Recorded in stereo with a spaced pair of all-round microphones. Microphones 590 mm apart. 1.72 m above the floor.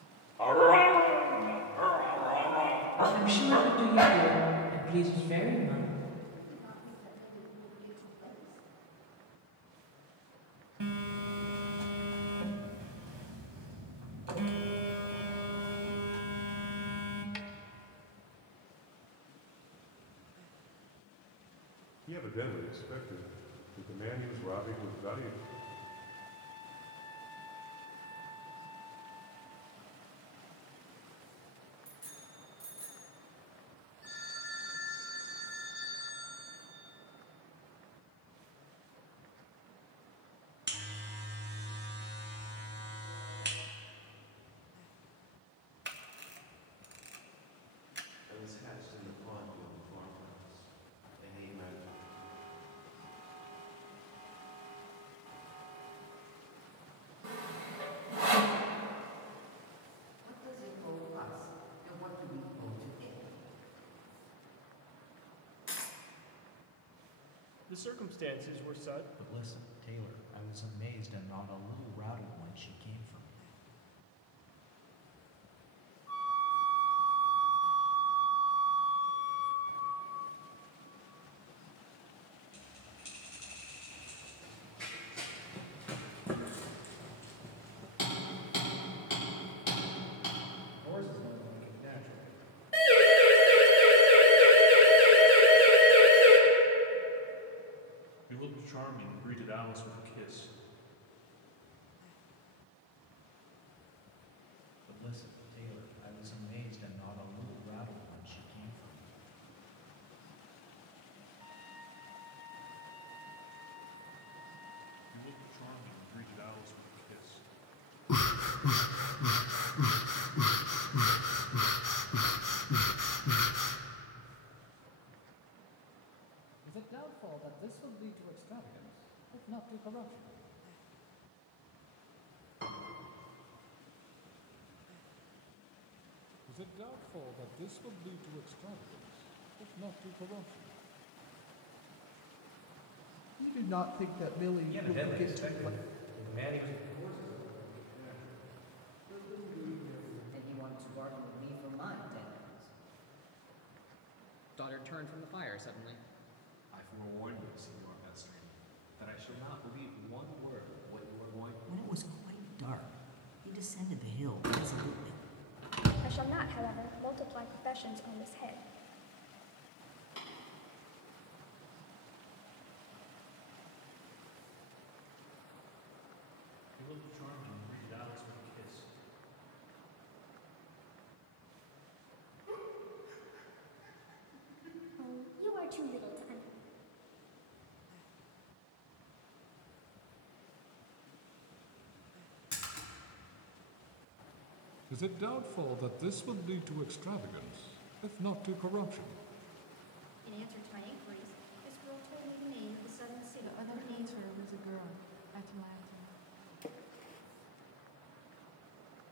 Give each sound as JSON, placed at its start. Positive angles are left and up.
{"t": 0.4, "sound": "a dog barking", "side_deg": 10, "distance_m": 1.4}
{"t": 3.1, "sound": "a woman speaking", "side_deg": 10, "distance_m": 5.5}
{"t": 6.3, "sound": "a woman speaking", "side_deg": 65, "distance_m": 3.5}
{"t": 10.8, "sound": "a phone buzzing", "side_deg": -45, "distance_m": 1.2}
{"t": 17.4, "sound": "a snare drum", "side_deg": 0, "distance_m": 0.9}
{"t": 22.1, "sound": "a man speaking", "side_deg": 5, "distance_m": 1.6}
{"t": 25.4, "sound": "a trumpet", "side_deg": -5, "distance_m": 1.6}
{"t": 31.9, "sound": "a bicycle bell", "side_deg": -10, "distance_m": 4.0}
{"t": 34.0, "sound": "a phone ringing", "side_deg": 50, "distance_m": 6.0}
{"t": 40.7, "sound": "a buzzer", "side_deg": -20, "distance_m": 1.1}
{"t": 45.9, "sound": "a camera shutter", "side_deg": -20, "distance_m": 0.9}
{"t": 48.3, "sound": "a man speaking", "side_deg": 5, "distance_m": 5.5}
{"t": 51.9, "sound": "a buzzer", "side_deg": -70, "distance_m": 2.5}
{"t": 57.2, "sound": "sawing", "side_deg": -60, "distance_m": 1.6}
{"t": 60.2, "sound": "a man speaking", "side_deg": -20, "distance_m": 4.5}
{"t": 65.7, "sound": "a dropped coin", "side_deg": 20, "distance_m": 1.0}
{"t": 67.7, "sound": "a man speaking", "side_deg": -80, "distance_m": 0.8}
{"t": 69.2, "sound": "a man speaking", "side_deg": 35, "distance_m": 1.1}
{"t": 76.1, "sound": "a flute", "side_deg": 65, "distance_m": 3.0}
{"t": 82.5, "sound": "a bell", "side_deg": 30, "distance_m": 6.0}
{"t": 84.4, "sound": "running footsteps", "side_deg": 0, "distance_m": 3.5}
{"t": 88.0, "sound": "hammering", "side_deg": 50, "distance_m": 4.5}
{"t": 90.7, "sound": "a man speaking", "side_deg": -70, "distance_m": 1.4}
{"t": 92.7, "sound": "a siren", "side_deg": 90, "distance_m": 4.0}
{"t": 98.3, "sound": "a man speaking", "side_deg": 55, "distance_m": 1.9}
{"t": 104.9, "sound": "a man speaking", "side_deg": 80, "distance_m": 1.9}
{"t": 111.4, "sound": "a trumpet", "side_deg": 10, "distance_m": 3.5}
{"t": 115.1, "sound": "a man speaking", "side_deg": 55, "distance_m": 1.0}
{"t": 118.1, "sound": "breathing", "side_deg": 35, "distance_m": 0.6}
{"t": 126.7, "sound": "a man speaking", "side_deg": 55, "distance_m": 0.8}
{"t": 132.6, "sound": "a piano", "side_deg": -20, "distance_m": 3.5}
{"t": 136.5, "sound": "a man speaking", "side_deg": -10, "distance_m": 0.7}
{"t": 143.4, "sound": "a woman speaking", "side_deg": 65, "distance_m": 0.7}
{"t": 144.7, "sound": "a man speaking", "side_deg": -70, "distance_m": 2.0}
{"t": 146.8, "sound": "a man speaking", "side_deg": 25, "distance_m": 3.5}
{"t": 150.3, "sound": "a man speaking", "side_deg": -55, "distance_m": 1.7}
{"t": 154.6, "sound": "a man speaking", "side_deg": 20, "distance_m": 0.7}
{"t": 156.7, "sound": "a man speaking", "side_deg": -40, "distance_m": 1.7}
{"t": 161.7, "sound": "a man speaking", "side_deg": -35, "distance_m": 0.8}
{"t": 164.4, "sound": "a door slam", "side_deg": -25, "distance_m": 0.7}
{"t": 166.0, "sound": "a woman speaking", "side_deg": 75, "distance_m": 0.9}
{"t": 170.2, "sound": "tapping", "side_deg": 70, "distance_m": 5.0}
{"t": 176.8, "sound": "a man speaking", "side_deg": 80, "distance_m": 3.5}
{"t": 182.5, "sound": "a giggle", "side_deg": -20, "distance_m": 5.0}
{"t": 185.0, "sound": "a woman speaking", "side_deg": -50, "distance_m": 0.9}
{"t": 192.5, "sound": "a splash", "side_deg": 30, "distance_m": 2.0}
{"t": 194.9, "sound": "a man speaking", "side_deg": -30, "distance_m": 0.5}
{"t": 200.2, "sound": "a woman speaking", "side_deg": -85, "distance_m": 1.5}
{"t": 203.4, "sound": "a woman speaking", "side_deg": -40, "distance_m": 0.8}
{"t": 206.6, "sound": "a splash", "side_deg": 15, "distance_m": 0.6}